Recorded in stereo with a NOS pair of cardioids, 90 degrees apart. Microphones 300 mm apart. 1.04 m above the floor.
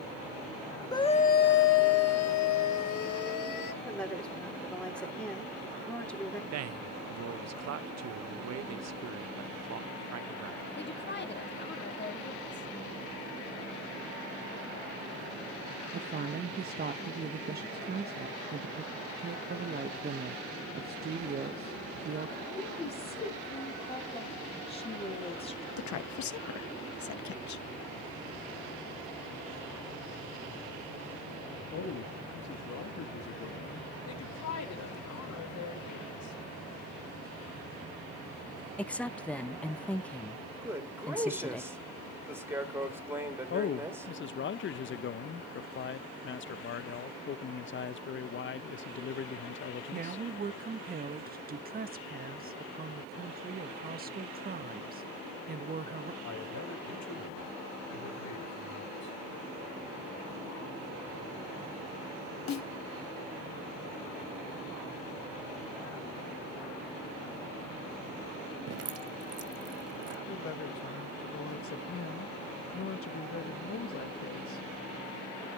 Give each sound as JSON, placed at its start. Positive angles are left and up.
{"t": 0.9, "sound": "a scream", "azimuth_deg": 10, "distance_m": 0.7}
{"t": 3.8, "sound": "a woman speaking", "azimuth_deg": 5, "distance_m": 3.0}
{"t": 6.5, "sound": "a man speaking", "azimuth_deg": -55, "distance_m": 0.8}
{"t": 10.8, "sound": "a woman speaking", "azimuth_deg": 35, "distance_m": 1.6}
{"t": 15.9, "sound": "a woman speaking", "azimuth_deg": -30, "distance_m": 0.9}
{"t": 22.5, "sound": "a woman speaking", "azimuth_deg": 20, "distance_m": 3.0}
{"t": 25.8, "sound": "a woman speaking", "azimuth_deg": 65, "distance_m": 1.1}
{"t": 31.7, "sound": "a man speaking", "azimuth_deg": 65, "distance_m": 1.9}
{"t": 34.0, "sound": "a woman speaking", "azimuth_deg": 70, "distance_m": 3.5}
{"t": 38.8, "sound": "a woman speaking", "azimuth_deg": 5, "distance_m": 0.6}
{"t": 40.6, "sound": "a man speaking", "azimuth_deg": -5, "distance_m": 3.0}
{"t": 43.5, "sound": "a man speaking", "azimuth_deg": 40, "distance_m": 0.6}
{"t": 49.9, "sound": "a woman speaking", "azimuth_deg": -30, "distance_m": 1.0}
{"t": 56.2, "sound": "a man speaking", "azimuth_deg": 60, "distance_m": 3.5}
{"t": 62.5, "sound": "a snare drum", "azimuth_deg": 60, "distance_m": 3.5}
{"t": 68.7, "sound": "dripping", "azimuth_deg": -50, "distance_m": 0.7}
{"t": 70.3, "sound": "a woman speaking", "azimuth_deg": 45, "distance_m": 1.2}